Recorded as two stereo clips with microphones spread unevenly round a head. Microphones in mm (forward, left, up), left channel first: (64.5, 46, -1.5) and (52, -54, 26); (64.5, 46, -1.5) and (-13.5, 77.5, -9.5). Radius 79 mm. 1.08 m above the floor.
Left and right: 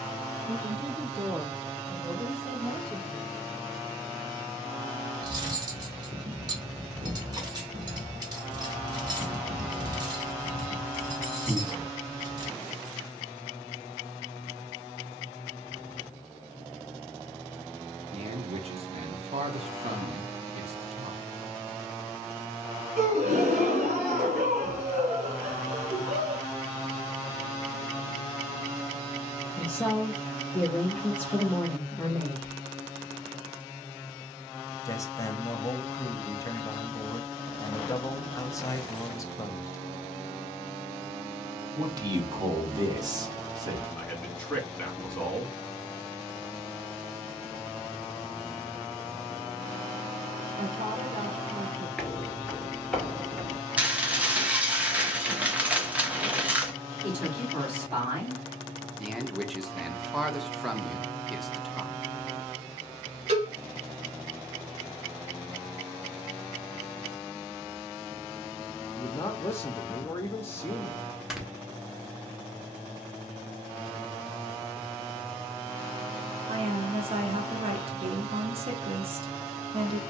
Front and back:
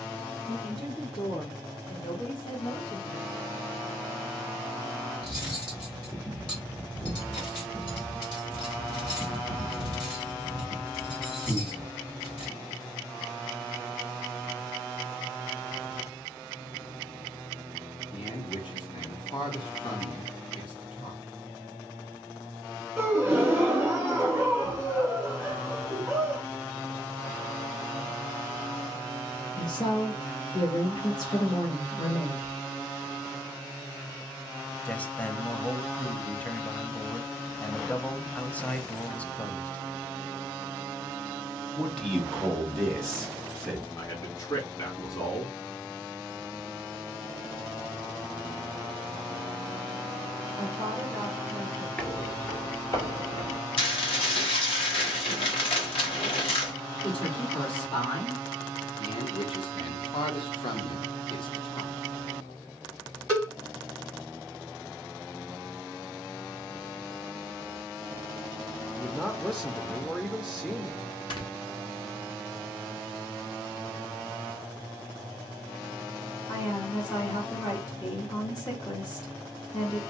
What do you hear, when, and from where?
0.5 s a woman speaking: 40° right, 2 m; by 3.3 s 10° left, 1.0 m
5.2 s cutlery clinking: 55° right, 1.6 m
11.5 s breathing: 20° right, 2.5 m
18.1 s a man speaking: 80° right, 0.8 m
23.0 s a gasp: 115° right, 1.2 m
29.6 s a woman speaking: 10° left, 0.9 m
34.9 s a man speaking: 50° left, 0.7 m
41.8 s a man speaking: 115° right, 0.7 m
44.0 s a man speaking: 10° left, 2 m
50.6 s a woman speaking: 100° right, 0.8 m
52.0 s footsteps: 35° right, 1.1 m; by 53.6 s 10° right, 1.9 m
53.8 s dishes clattering: 25° right, 1.2 m
57.0 s a woman speaking: 20° right, 2.5 m
59.0 s a man speaking: 5° right, 0.8 m
63.3 s a cowbell: 105° right, 1.2 m
69.0 s a man speaking: 65° left, 0.5 m
71.3 s snoring: 20° right, 1.3 m
76.5 s a woman speaking: 80° right, 0.9 m